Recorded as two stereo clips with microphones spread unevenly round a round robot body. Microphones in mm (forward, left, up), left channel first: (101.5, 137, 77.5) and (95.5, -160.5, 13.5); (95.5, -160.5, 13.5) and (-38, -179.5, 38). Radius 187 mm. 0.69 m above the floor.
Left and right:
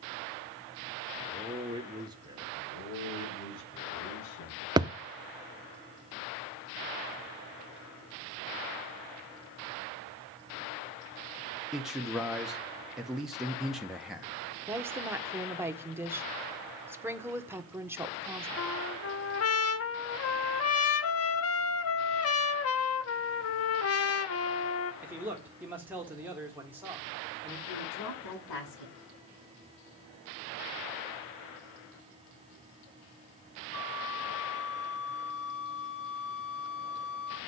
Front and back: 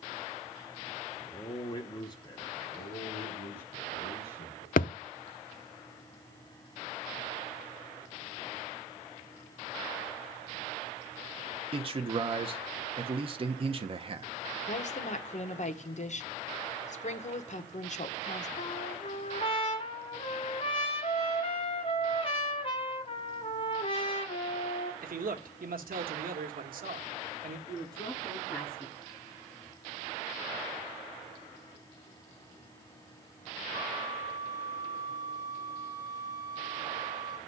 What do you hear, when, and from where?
1.2 s a man speaking: 30° right, 1.2 m
2.5 s a man speaking: 70° left, 3.5 m
4.8 s a thud: 15° right, 0.6 m
11.7 s a man speaking: 155° right, 1.0 m
14.7 s a woman speaking: 15° right, 1.5 m
18.6 s a trumpet: 45° left, 1.1 m
25.0 s a man speaking: 170° right, 1.4 m
27.7 s a woman speaking: 85° left, 7.5 m
33.7 s a flute: 85° left, 3 m